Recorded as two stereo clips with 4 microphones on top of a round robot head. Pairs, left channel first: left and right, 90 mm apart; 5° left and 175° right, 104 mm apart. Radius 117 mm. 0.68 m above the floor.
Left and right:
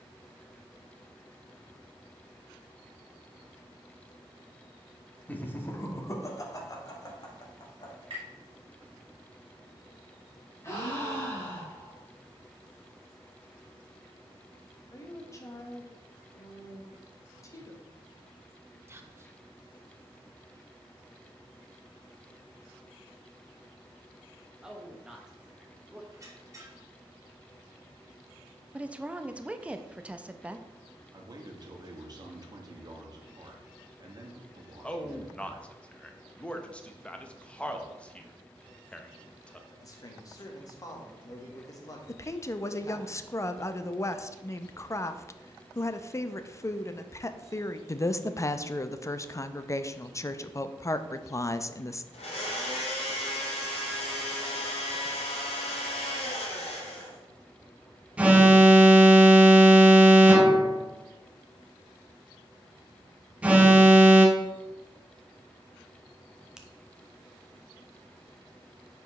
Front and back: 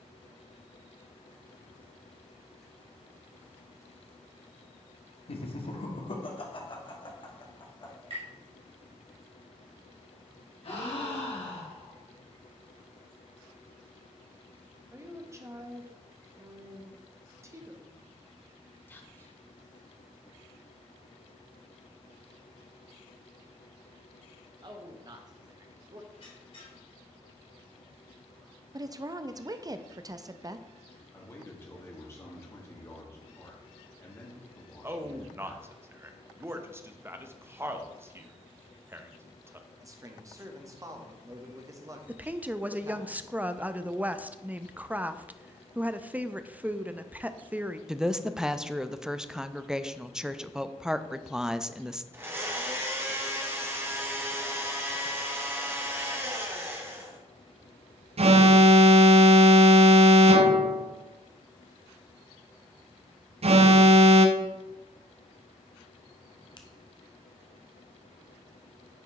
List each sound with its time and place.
5.3 s laughter: 20° left, 1.2 m; by 8.0 s 50° left, 2.5 m
8.1 s tapping: 135° right, 2 m
10.6 s a gasp: 30° left, 2.5 m
14.9 s a woman speaking: 130° left, 1.2 m
18.9 s whispering: 50° right, 1.1 m
24.6 s a man speaking: 170° right, 0.9 m
26.1 s a squeak: 35° right, 1.7 m
28.7 s a woman speaking: 155° right, 0.5 m
31.1 s a man speaking: 55° right, 1.7 m
34.8 s a man speaking: 150° left, 0.8 m
39.8 s a man speaking: 130° left, 1.3 m
42.1 s a woman speaking: 120° left, 0.6 m
47.9 s a woman speaking: 105° left, 0.5 m
52.1 s a blender: 120° left, 1.0 m
58.2 s an alarm: 165° right, 0.6 m
66.6 s a finger snap: 10° right, 1.1 m